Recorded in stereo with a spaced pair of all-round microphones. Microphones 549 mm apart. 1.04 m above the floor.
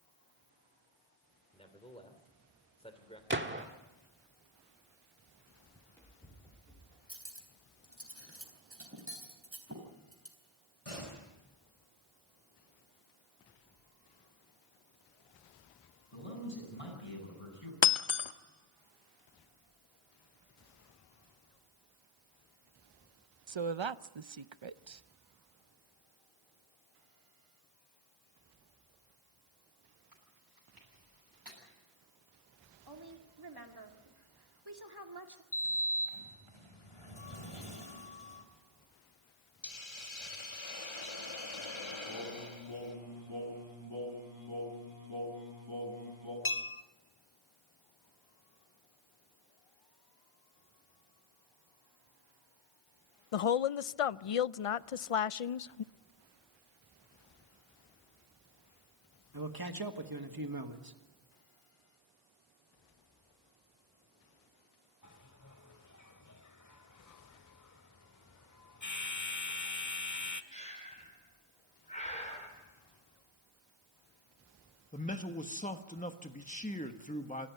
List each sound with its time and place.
1.5 s a man speaking: 10° left (ahead or behind), 3 m
3.3 s a gunshot: 20° right (ahead or behind), 1.4 m
5.7 s running footsteps: centre (ahead or behind), 7 m; by 7.0 s 15° left (ahead or behind), 7.5 m
7.1 s cutlery clinking: 25° right (ahead or behind), 4 m
10.8 s a door slam: 70° left (ahead or behind), 9.5 m
16.1 s a man speaking: 75° left (ahead or behind), 9 m
17.8 s breaking glass: 60° left (ahead or behind), 0.9 m
23.5 s a woman speaking: 55° right (ahead or behind), 0.7 m
30.1 s chewing: 45° right (ahead or behind), 9.5 m
32.9 s a woman speaking: 45° right (ahead or behind), 2 m
35.5 s a sliding door: 60° left (ahead or behind), 2.5 m
39.6 s a hiss: 55° left (ahead or behind), 1.5 m
42.1 s singing: 40° right (ahead or behind), 6.5 m
46.5 s a bell: 25° left (ahead or behind), 0.6 m
53.3 s a woman speaking: 70° left (ahead or behind), 0.5 m
59.3 s a man speaking: 40° right (ahead or behind), 1.7 m
65.0 s a bell: 35° left (ahead or behind), 0.9 m
70.5 s breathing: 15° left (ahead or behind), 4.5 m
74.9 s a man speaking: 15° left (ahead or behind), 1.3 m